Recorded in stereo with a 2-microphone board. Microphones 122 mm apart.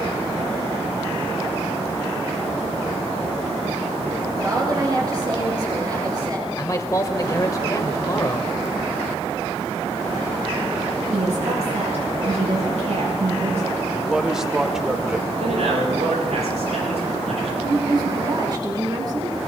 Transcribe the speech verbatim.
All that I have to say is what I have said. I might fall from the carriage tomorrow. He discussed that, and he doesn't care. What is thought you have been? Yeah, what is necessary? He has watched, do you know what I'm saying?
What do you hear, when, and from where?
4.4 s a woman speaking: 35° right (ahead or behind), 6.5 m
6.6 s a man speaking: 30° left (ahead or behind), 1.9 m
11.1 s a woman speaking: 75° right (ahead or behind), 6 m
13.9 s a man speaking: 5° right (ahead or behind), 1.2 m
15.3 s a man speaking: 70° right (ahead or behind), 9 m
17.6 s a woman speaking: 40° right (ahead or behind), 4 m